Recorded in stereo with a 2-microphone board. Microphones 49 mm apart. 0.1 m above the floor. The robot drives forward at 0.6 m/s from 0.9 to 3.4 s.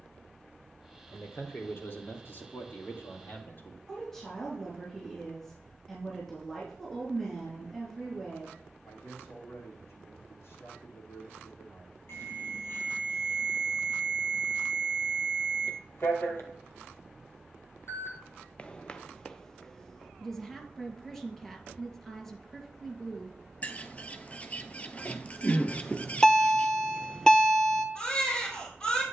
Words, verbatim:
in the country which was enough to support the original inhabitants. What a child lover he is, and what a delightful old man in every way. I guess already that you're going to get distracted with your intimate life. It is a half-bred Persian cat, and its eyes are perfectly blue.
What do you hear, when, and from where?
1.1 s a man speaking: 60° left (ahead or behind), 2 m; by 3.8 s 50° left (ahead or behind), 2.5 m
3.9 s a woman speaking: 10° left (ahead or behind), 5 m
8.9 s a man speaking: 70° left (ahead or behind), 4.5 m
12.1 s an alarm: 60° left (ahead or behind), 1.8 m
18.6 s footsteps: 25° left (ahead or behind), 0.9 m; by 20.1 s 10° left (ahead or behind), 1.7 m
20.2 s a woman speaking: 5° left (ahead or behind), 2 m
23.6 s a bird: 30° left (ahead or behind), 0.7 m
25.7 s a bell: 10° left (ahead or behind), 1.5 m
27.9 s a baby crying: 25° left (ahead or behind), 3 m